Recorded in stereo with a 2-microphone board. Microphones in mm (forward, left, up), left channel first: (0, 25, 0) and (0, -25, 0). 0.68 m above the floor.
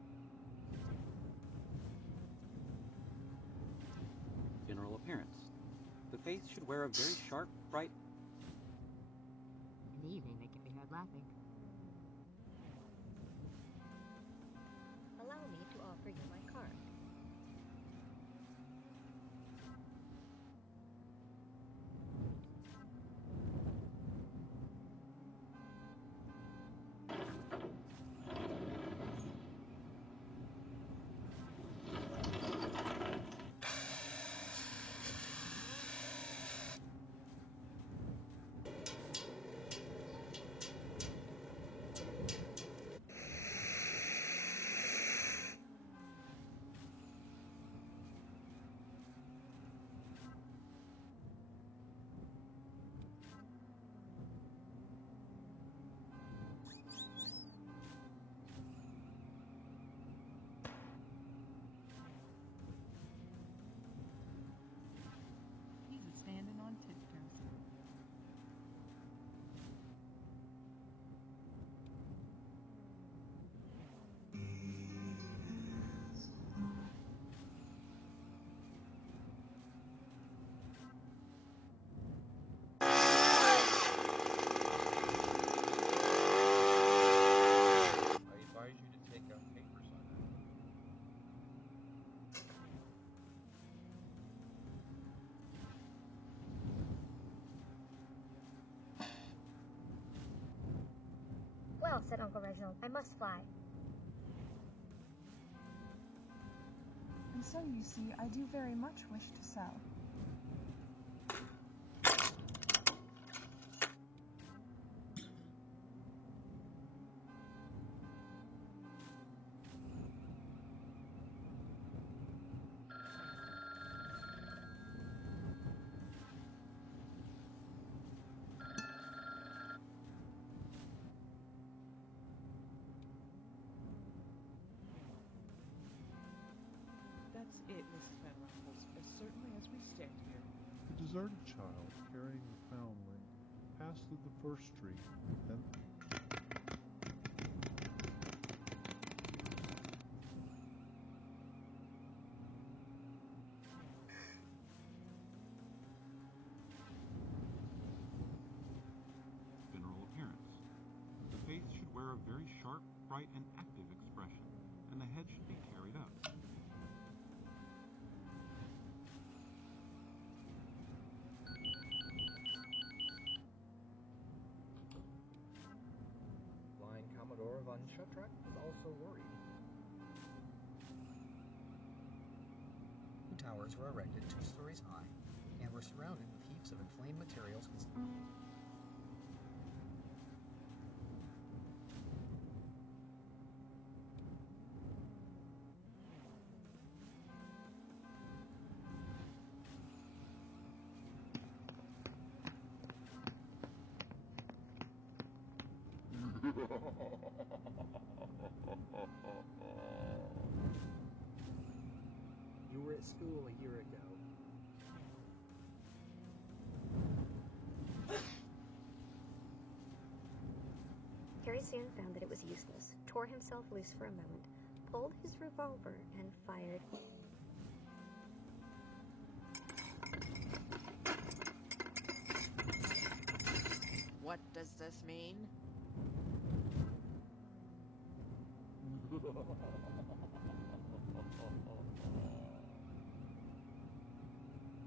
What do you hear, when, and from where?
4.7 s a man speaking: 40° left (ahead or behind)
6.9 s a hiss: 65° left (ahead or behind)
9.9 s a woman speaking: 35° right (ahead or behind)
15.2 s a woman speaking: 35° left (ahead or behind)
27.1 s a sliding door: 5° left (ahead or behind)
33.6 s breathing: 25° left (ahead or behind)
38.6 s knocking: 10° right (ahead or behind)
43.1 s a hiss: 65° left (ahead or behind)
56.6 s a siren: 55° left (ahead or behind)
60.6 s a gunshot: 45° left (ahead or behind)
65.9 s a woman speaking: 35° right (ahead or behind)
74.3 s a guitar: 65° right (ahead or behind)
82.8 s a drill: 10° left (ahead or behind)
88.3 s a man speaking: 35° right (ahead or behind)
92.3 s dishes clattering: 80° left
99.0 s a snare drum: 15° left (ahead or behind)
101.8 s a woman speaking: 70° left (ahead or behind)
107.3 s a woman speaking: 80° left
111.3 s crushing: 45° left (ahead or behind)
115.2 s a clunk: 20° left (ahead or behind)
122.9 s a phone ringing: 10° right (ahead or behind)
128.8 s a guitar: centre (ahead or behind)
137.3 s a woman speaking: 30° left (ahead or behind)
140.9 s a man speaking: 15° left (ahead or behind)
145.7 s a zipper: 25° right (ahead or behind)
154.1 s a cough: 45° right (ahead or behind)
159.7 s a man speaking: 40° right (ahead or behind)
166.2 s dripping: 25° right (ahead or behind)
171.5 s a ringtone: 5° right (ahead or behind)
174.8 s a door slam: 30° left (ahead or behind)
176.8 s a man speaking: 40° left (ahead or behind)
183.3 s a man speaking: 5° right (ahead or behind)
187.9 s a piano: 30° right (ahead or behind)
201.3 s running footsteps: 60° right (ahead or behind); by 206.0 s 45° right (ahead or behind)
206.1 s laughter: 25° left (ahead or behind)
212.7 s a man speaking: 70° right (ahead or behind)
218.1 s a sneeze: 25° left (ahead or behind)
221.4 s a woman speaking: 50° left (ahead or behind)
226.9 s a snare drum: 80° right
229.5 s cutlery clinking: 55° right (ahead or behind)
234.2 s a woman speaking: 5° left (ahead or behind)
238.8 s laughter: 45° left (ahead or behind)